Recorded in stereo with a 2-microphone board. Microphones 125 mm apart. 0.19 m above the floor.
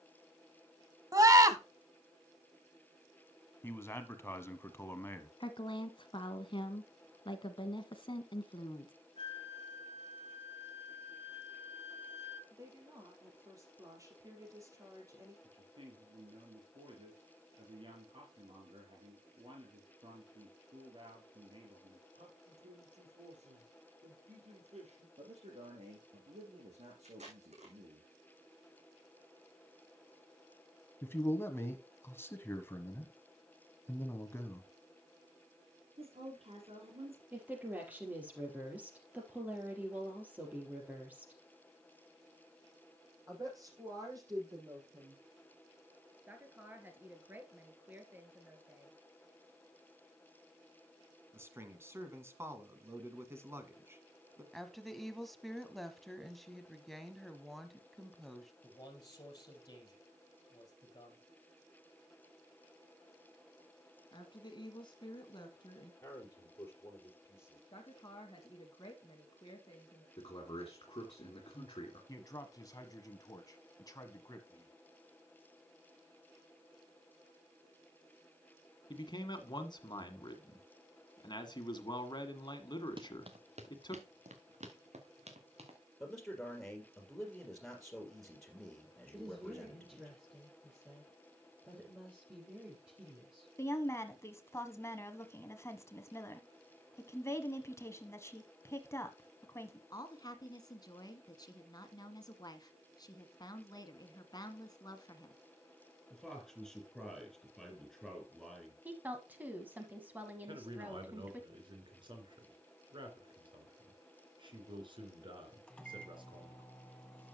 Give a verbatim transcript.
Ah! He was advertising for Ptolemy. Her glance followed him like a beneficent influence. They do not, at first blush, appear to discharge any... Such a thing had been done before this, as a young coffeemonger, having one of his trunks pulled out, enabled him. Tucked between the two forces, the beaten fish... But Mister Darnay, living was not so easy to me. If you will let me, I'll sit here for a minute, and then I'll go. This old castle had once... If the direction is reversed, the polarity will also be reversed. I bet squires did the milking. Doctor Carr has eaten a great many queer things in those days. A string of servants followed, loaded with his luggage. But after the evil spirit left her and she had regained her wonted composure, the one source of danger was the gun. After the evil spirit left her, and Harrington pushed one of his pieces. Doctor Carr has eaten a great many queer things in the... The cleverest crooks in the country. He had dropped his hydrogen torch and tried to grip me. He became at once mind-ridden, and as he was well-read in light literature, it took... But Mister Darnay, oblivion is not so easy to me as you represent it to be. It is very interesting, he said, but it must be very tedious. The young man at least thought his manner of looking an offense to Miss Miller. It conveyed an imputation that she picked up acquaintance. All the happiness and joy that she had not known as a wife, she had found later in her boundless love for him. The fox was surprised to find the trout lying. He felt, too, something swelling in his throat. Ivanova is in consumption, rapid consumption. She will soon die, said Raskolnikov.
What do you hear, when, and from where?
1.1 s a scream: 30° right (ahead or behind), 1.2 m
3.6 s a man speaking: 20° left (ahead or behind), 1.1 m
5.4 s a woman speaking: 45° left (ahead or behind), 1.3 m
9.2 s a flute: 50° left (ahead or behind), 1.1 m
12.5 s a woman speaking: 25° right (ahead or behind), 4.5 m
15.4 s a man speaking: 45° right (ahead or behind), 3.5 m
22.1 s a man speaking: 70° right (ahead or behind), 4.5 m
25.2 s a man speaking: 65° right (ahead or behind), 3.5 m
27.0 s tape being pulled: 75° right (ahead or behind), 4.5 m
31.0 s a man speaking: 20° left (ahead or behind), 1.1 m
36.0 s a woman speaking: 55° right (ahead or behind), 3 m
37.3 s a woman speaking: 15° right (ahead or behind), 4 m
43.3 s a woman speaking: 30° right (ahead or behind), 6.5 m
46.3 s a woman speaking: 15° right (ahead or behind), 2.5 m
51.3 s a man speaking: 20° right (ahead or behind), 1.7 m
54.5 s a woman speaking: centre (ahead or behind), 1.0 m
58.6 s a man speaking: 30° left (ahead or behind), 4.5 m
64.1 s a woman speaking: 40° left (ahead or behind), 1.7 m
66.0 s a man speaking: 25° left (ahead or behind), 5 m
67.7 s a woman speaking: 30° left (ahead or behind), 1.5 m
70.2 s a man speaking: 45° left (ahead or behind), 2.5 m
72.1 s a man speaking: 30° left (ahead or behind), 1.1 m
78.9 s a man speaking: 40° left (ahead or behind), 1.8 m
83.0 s running footsteps: 45° right (ahead or behind), 1.5 m; by 85.8 s 60° right (ahead or behind), 3 m
86.0 s a man speaking: 5° left (ahead or behind), 3.5 m
89.1 s a woman speaking: 10° right (ahead or behind), 4 m
93.6 s a woman speaking: 25° left (ahead or behind), 1.1 m
99.9 s a woman speaking: 35° left (ahead or behind), 1.5 m
106.1 s a man speaking: centre (ahead or behind), 6 m
108.8 s a woman speaking: 15° right (ahead or behind), 1.3 m
110.4 s a man speaking: 45° right (ahead or behind), 3 m
115.7 s a microwave: 10° left (ahead or behind), 1.3 m